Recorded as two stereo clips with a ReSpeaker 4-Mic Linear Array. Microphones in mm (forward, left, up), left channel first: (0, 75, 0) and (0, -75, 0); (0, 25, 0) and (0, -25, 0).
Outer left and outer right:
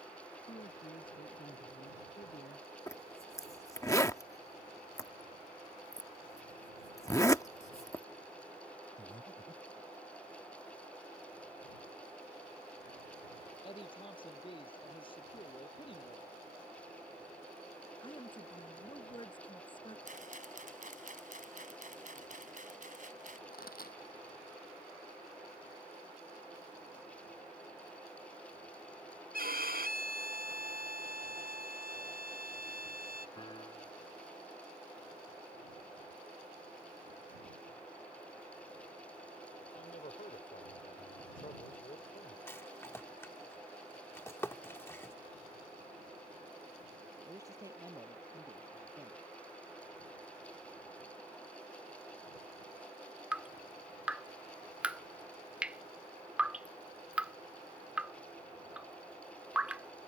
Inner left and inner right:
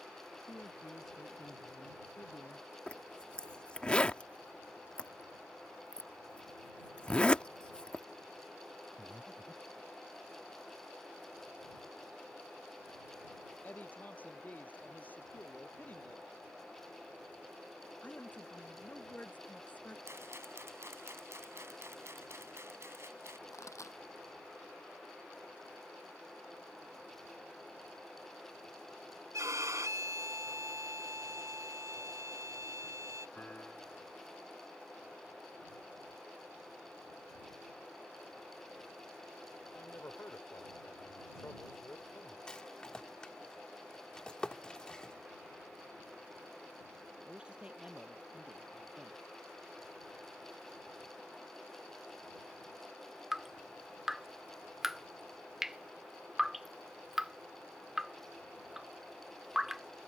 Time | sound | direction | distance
0.5 | a man speaking | 80° left | ?
2.9 | a zipper | 20° left (ahead or behind) | ?
9.0 | breathing | 30° right (ahead or behind) | ?
13.6 | a woman speaking | 35° left (ahead or behind) | ?
18.0 | a woman speaking | 35° left (ahead or behind) | ?
20.1 | a rattle | 60° right (ahead or behind) | ?
23.5 | a pop | 75° left (ahead or behind) | ?
29.3 | a violin | 85° right | ?
33.4 | a piano | 35° left (ahead or behind) | ?
39.8 | a man speaking | 60° left (ahead or behind) | ?
42.5 | a rattle | 15° left (ahead or behind) | ?
47.3 | a man speaking | 20° right (ahead or behind) | ?
53.3 | dripping | 5° right (ahead or behind) | ?